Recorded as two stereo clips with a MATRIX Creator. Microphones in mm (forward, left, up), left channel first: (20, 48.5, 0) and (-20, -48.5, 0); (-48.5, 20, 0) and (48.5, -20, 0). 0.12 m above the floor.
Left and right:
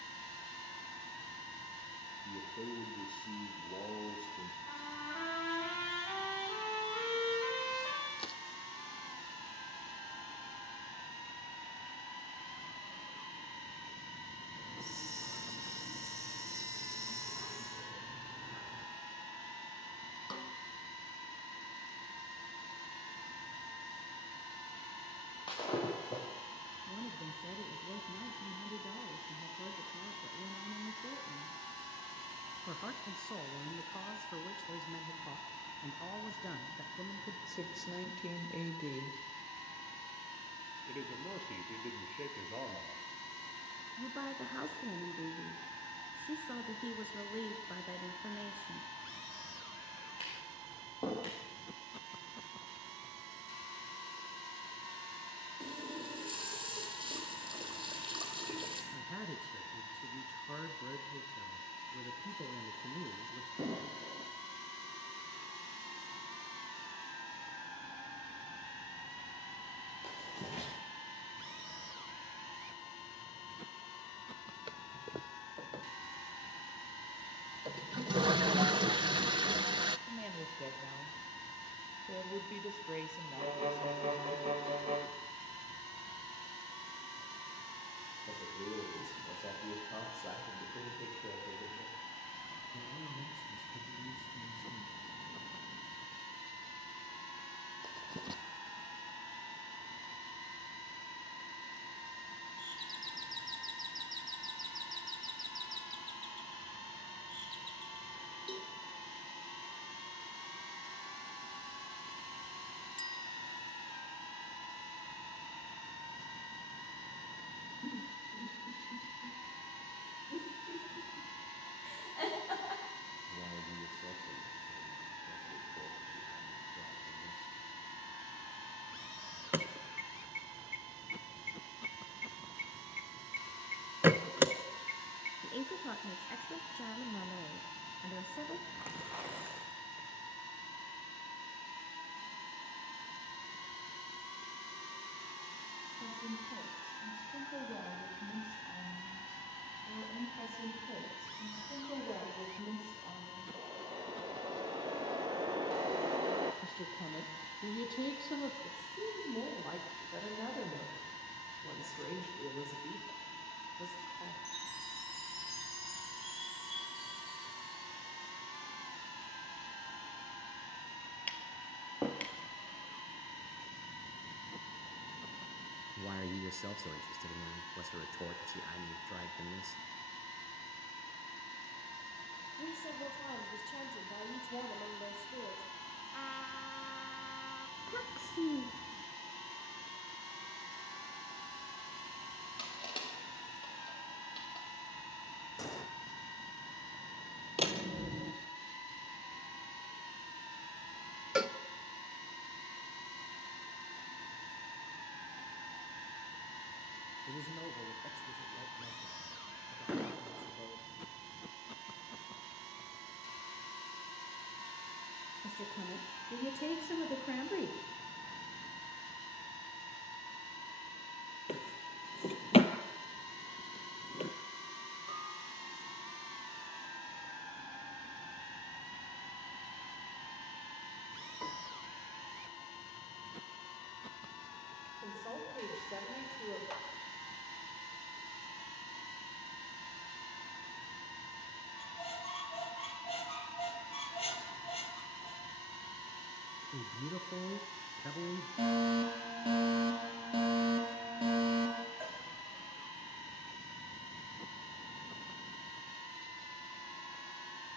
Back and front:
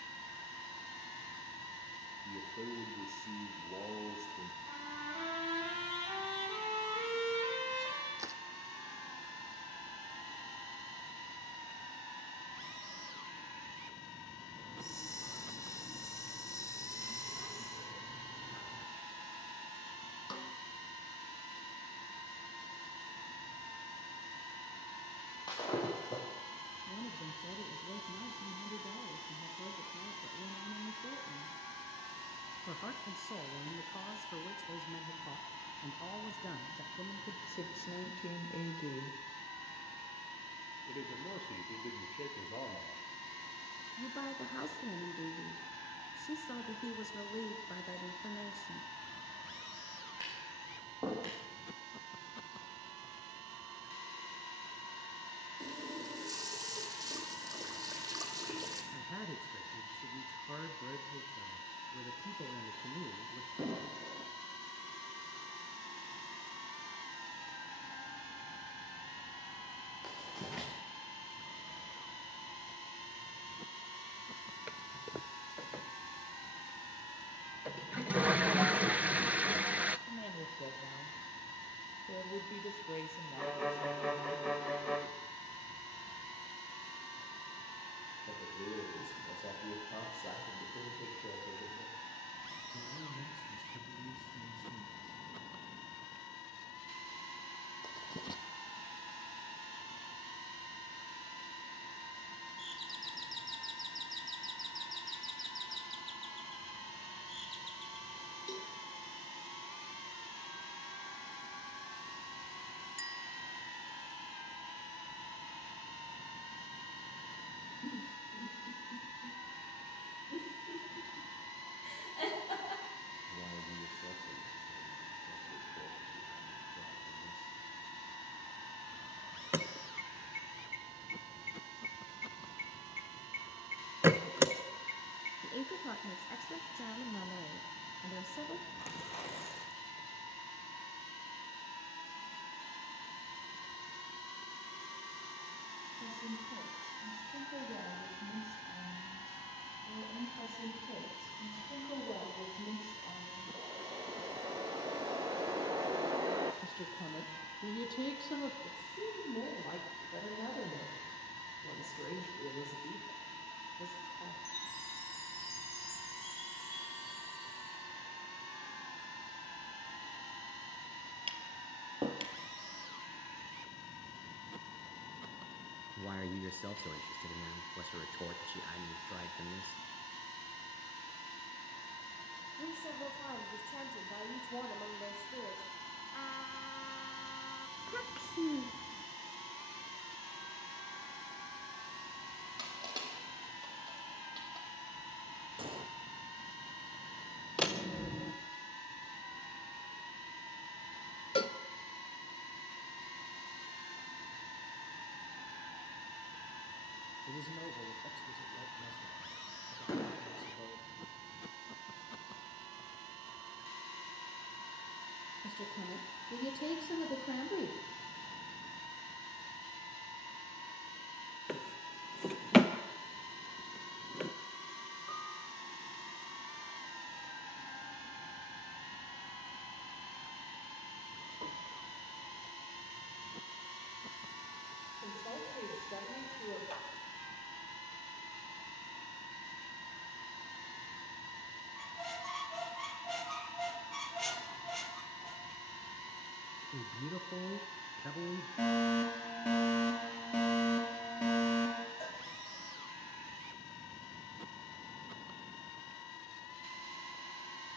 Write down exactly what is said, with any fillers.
The affair would receive lawless thinking. One of them said it was worth nineteen hundred dollars and had heard the talk that went on in the courtroom. Her heart and soul were in the cause for which those men had fought, and all was done that woman could do. Since nineteen A D. It is a mercy he didn't shake his arm off. You buy the housewarming, baby. She saw that he was relieved by that information. I had expected to reach Hard Bread Hotel, where the people in the canoe were standing. The man was dead now. There would be disgrace and madness. But the realism was that the account cited the pretty picture at the window. For all nonsense to believe strange things. Why reassessing the same untrusted course you hadn't tried in this? The apricot makes excellent jam and marmalade, and there are several... Press in cakes and sprinkle well with minced almonds. Or impress in cakes and sprinkle well with minced almonds. Mister Clement, will you take some of... It seemed more likely that another murder, one strangely Elizabethan, was the cause. Why are you yourself so interested in them? Was her retort that she eyed me with dry grimness. Three several times was chanted by each one among their spirits. Taxi! It is an oval with exquisite white muslin, about eight inches above. Mister Clement, will you take some of the cranberry? Consult page seventy-two of... A beautiful, pebbly...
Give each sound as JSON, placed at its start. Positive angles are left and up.
{"t": 2.2, "sound": "a man speaking", "azimuth_deg": 40, "distance_m": 3.5}
{"t": 4.7, "sound": "a trumpet", "azimuth_deg": 10, "distance_m": 8.5}
{"t": 8.2, "sound": "crushing", "azimuth_deg": 35, "distance_m": 0.7}
{"t": 14.6, "sound": "a hiss", "azimuth_deg": -160, "distance_m": 0.9}
{"t": 20.3, "sound": "a snare drum", "azimuth_deg": 110, "distance_m": 2.0}
{"t": 25.5, "sound": "breaking glass", "azimuth_deg": 110, "distance_m": 5.5}
{"t": 26.9, "sound": "a woman speaking", "azimuth_deg": 160, "distance_m": 1.6}
{"t": 32.6, "sound": "a man speaking", "azimuth_deg": 140, "distance_m": 1.3}
{"t": 37.5, "sound": "a woman speaking", "azimuth_deg": 160, "distance_m": 2.5}
{"t": 40.9, "sound": "a man speaking", "azimuth_deg": 175, "distance_m": 3.0}
{"t": 44.0, "sound": "a woman speaking", "azimuth_deg": -175, "distance_m": 1.4}
{"t": 50.2, "sound": "tapping", "azimuth_deg": 35, "distance_m": 7.0}
{"t": 55.6, "sound": "a running tap", "azimuth_deg": -75, "distance_m": 2.5}
{"t": 58.9, "sound": "a man speaking", "azimuth_deg": -55, "distance_m": 1.4}
{"t": 63.6, "sound": "an explosion", "azimuth_deg": -70, "distance_m": 1.8}
{"t": 70.0, "sound": "writing", "azimuth_deg": 65, "distance_m": 7.0}
{"t": 74.7, "sound": "a toilet flushing", "azimuth_deg": -95, "distance_m": 0.5}
{"t": 80.1, "sound": "a woman speaking", "azimuth_deg": 165, "distance_m": 2.5}
{"t": 83.4, "sound": "a violin", "azimuth_deg": -115, "distance_m": 3.0}
{"t": 88.3, "sound": "a man speaking", "azimuth_deg": 130, "distance_m": 6.5}
{"t": 92.7, "sound": "a man speaking", "azimuth_deg": 115, "distance_m": 3.0}
{"t": 97.8, "sound": "writing", "azimuth_deg": -155, "distance_m": 1.5}
{"t": 102.6, "sound": "a doorbell", "azimuth_deg": -110, "distance_m": 1.8}
{"t": 108.5, "sound": "a cowbell", "azimuth_deg": -145, "distance_m": 2.5}
{"t": 113.0, "sound": "a bell", "azimuth_deg": 35, "distance_m": 0.5}
{"t": 117.8, "sound": "a giggle", "azimuth_deg": 135, "distance_m": 9.5}
{"t": 123.3, "sound": "a man speaking", "azimuth_deg": 170, "distance_m": 3.5}
{"t": 129.5, "sound": "an alarm", "azimuth_deg": -65, "distance_m": 0.9}
{"t": 135.4, "sound": "a woman speaking", "azimuth_deg": 120, "distance_m": 1.3}
{"t": 138.8, "sound": "tearing paper", "azimuth_deg": 175, "distance_m": 3.0}
{"t": 146.0, "sound": "a woman speaking", "azimuth_deg": -5, "distance_m": 7.0}
{"t": 150.4, "sound": "a woman speaking", "azimuth_deg": 135, "distance_m": 9.0}
{"t": 153.5, "sound": "a whoosh", "azimuth_deg": -70, "distance_m": 1.1}
{"t": 156.6, "sound": "a woman speaking", "azimuth_deg": 110, "distance_m": 3.5}
{"t": 158.6, "sound": "a woman speaking", "azimuth_deg": 155, "distance_m": 7.0}
{"t": 164.4, "sound": "a chime", "azimuth_deg": 90, "distance_m": 9.0}
{"t": 171.3, "sound": "tapping", "azimuth_deg": -5, "distance_m": 2.0}
{"t": 176.0, "sound": "a man speaking", "azimuth_deg": -80, "distance_m": 1.3}
{"t": 182.6, "sound": "a woman speaking", "azimuth_deg": 90, "distance_m": 3.0}
{"t": 186.1, "sound": "a trumpet", "azimuth_deg": 140, "distance_m": 0.8}
{"t": 187.8, "sound": "a child speaking", "azimuth_deg": 55, "distance_m": 0.8}
{"t": 192.6, "sound": "crushing", "azimuth_deg": 25, "distance_m": 4.5}
{"t": 195.6, "sound": "a gunshot", "azimuth_deg": 10, "distance_m": 1.4}
{"t": 197.6, "sound": "a door slam", "azimuth_deg": -120, "distance_m": 2.5}
{"t": 201.3, "sound": "a cowbell", "azimuth_deg": 165, "distance_m": 0.8}
{"t": 207.3, "sound": "a man speaking", "azimuth_deg": 130, "distance_m": 2.0}
{"t": 209.9, "sound": "an explosion", "azimuth_deg": 180, "distance_m": 1.3}
{"t": 215.4, "sound": "a woman speaking", "azimuth_deg": 130, "distance_m": 2.5}
{"t": 221.5, "sound": "a drawer", "azimuth_deg": 70, "distance_m": 1.4}
{"t": 225.1, "sound": "a piano", "azimuth_deg": -145, "distance_m": 3.5}
{"t": 231.4, "sound": "a piano", "azimuth_deg": -15, "distance_m": 0.9}
{"t": 235.0, "sound": "a woman speaking", "azimuth_deg": 160, "distance_m": 9.0}
{"t": 236.7, "sound": "a clap", "azimuth_deg": 155, "distance_m": 3.0}
{"t": 241.8, "sound": "a squeak", "azimuth_deg": 70, "distance_m": 1.7}
{"t": 246.7, "sound": "a man speaking", "azimuth_deg": 100, "distance_m": 1.2}
{"t": 248.6, "sound": "a fire alarm", "azimuth_deg": -130, "distance_m": 3.5}
{"t": 252.0, "sound": "a cowbell", "azimuth_deg": 175, "distance_m": 5.0}